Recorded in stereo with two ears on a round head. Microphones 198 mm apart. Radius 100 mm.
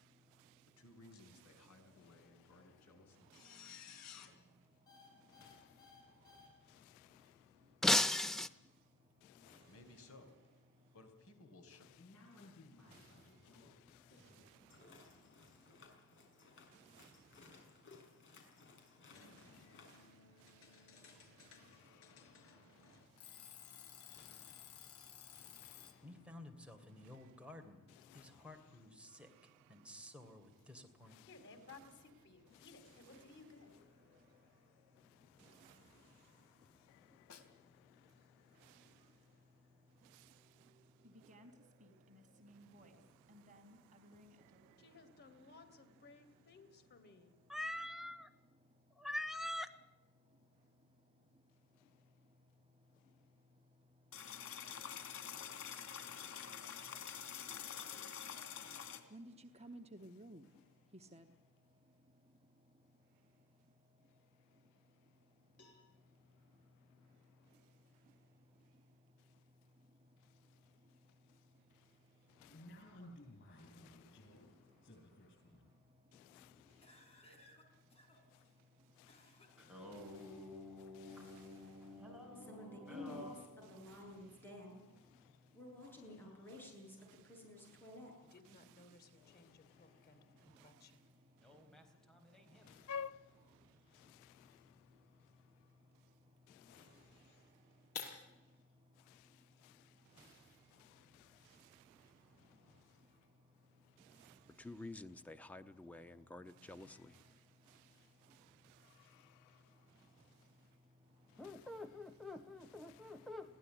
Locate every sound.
0.7 s a man speaking: 75° left (ahead or behind), 4 m; by 3.2 s 80° left, 7 m
3.3 s a zipper: 80° left, 3 m
4.9 s an alarm clock: 20° left (ahead or behind), 8 m
7.8 s breaking glass: centre (ahead or behind), 0.6 m
9.7 s a man speaking: 70° left (ahead or behind), 4 m
11.9 s a man speaking: 80° left, 8 m
14.7 s a rattle: 60° left (ahead or behind), 6 m
19.1 s a squeak: 70° left (ahead or behind), 4 m
23.2 s an alarm clock: 80° left, 3 m
26.0 s a man speaking: 5° right (ahead or behind), 3 m
31.3 s a woman speaking: 50° left (ahead or behind), 3.5 m
37.3 s a snare drum: 80° left, 3 m
41.0 s a woman speaking: 35° right (ahead or behind), 4 m
44.8 s a woman speaking: 50° left (ahead or behind), 2.5 m
47.5 s a cat meowing: centre (ahead or behind), 0.8 m
54.1 s boiling: 60° left (ahead or behind), 2.5 m
59.1 s a woman speaking: 30° right (ahead or behind), 0.9 m
65.6 s a cowbell: 85° left, 6.5 m
72.5 s a man speaking: 55° left (ahead or behind), 7 m
76.8 s a cough: 30° left (ahead or behind), 5 m
79.6 s singing: 5° right (ahead or behind), 5.5 m
82.3 s a woman speaking: 10° left (ahead or behind), 8.5 m
88.2 s a woman speaking: 45° left (ahead or behind), 3 m
91.4 s a man speaking: 5° left (ahead or behind), 4 m
92.9 s a flute: 80° left, 0.7 m
98.0 s breaking glass: 75° left (ahead or behind), 5 m
104.5 s a man speaking: 5° left (ahead or behind), 0.8 m
111.4 s a squeak: centre (ahead or behind), 1.4 m